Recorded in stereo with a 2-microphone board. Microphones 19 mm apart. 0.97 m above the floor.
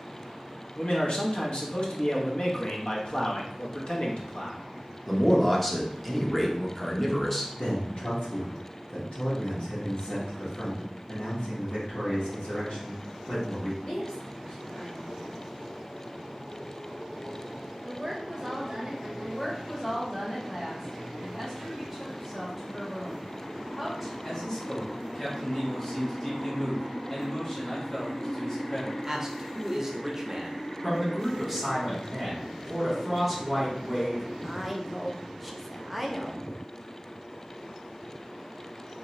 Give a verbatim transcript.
Women are sometimes supposed to be able to make rain by plowing or pretending to plow. The Morlocks, at any rate, were carnivorous. Then Trotsky, the telegrams had been sent to the front, announcing the victorious insurrection. But we... Yes. The work was all done at the work was all done at last, and Esther betook herself to her room. Out. As he spoke, Captain Nemo seemed deeply moved, and emotion I felt was to his credit. Asked, who is the rich man? From the group of silent men, poured a frost-white wave. I know, she said, I know.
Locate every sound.
0.8 s a man speaking: 60° left (ahead or behind), 0.8 m
5.1 s a man speaking: 15° left (ahead or behind), 0.8 m
7.6 s a man speaking: 75° left (ahead or behind), 1.2 m
13.8 s a woman speaking: 60° left (ahead or behind), 1.2 m
17.8 s a woman speaking: 25° right (ahead or behind), 0.7 m
19.2 s a woman speaking: 10° left (ahead or behind), 1.4 m
24.2 s a man speaking: 25° left (ahead or behind), 1.0 m
29.1 s a man speaking: 25° right (ahead or behind), 0.6 m
30.8 s a man speaking: 5° right (ahead or behind), 1.7 m
34.4 s a woman speaking: 5° right (ahead or behind), 0.6 m